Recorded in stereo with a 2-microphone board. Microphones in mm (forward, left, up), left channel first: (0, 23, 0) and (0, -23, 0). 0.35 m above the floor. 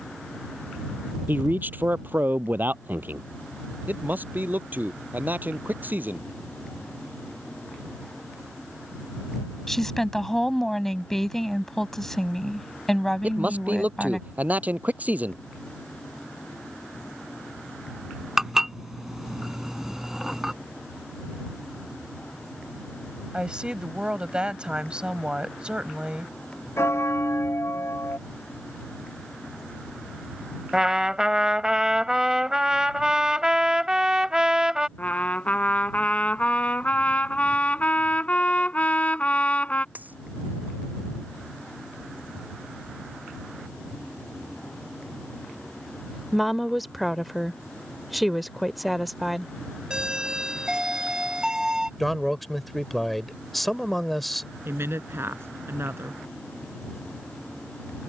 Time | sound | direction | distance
1.3 | a man speaking | 45° right (ahead or behind) | ?
3.9 | a man speaking | 40° right (ahead or behind) | ?
9.7 | a woman speaking | 5° left (ahead or behind) | ?
13.2 | a man speaking | 35° right (ahead or behind) | ?
18.4 | dishes clattering | 10° right (ahead or behind) | ?
23.3 | a woman speaking | 20° right (ahead or behind) | ?
26.8 | a bell | 75° left (ahead or behind) | ?
30.7 | a trumpet | 15° right (ahead or behind) | ?
35.0 | a trumpet | 30° left (ahead or behind) | ?
40.0 | a dropped coin | 40° right (ahead or behind) | ?
46.3 | a woman speaking | centre (ahead or behind) | ?
49.9 | a doorbell | 15° right (ahead or behind) | ?
52.0 | a man speaking | 5° left (ahead or behind) | ?
54.6 | a woman speaking | 65° right (ahead or behind) | ?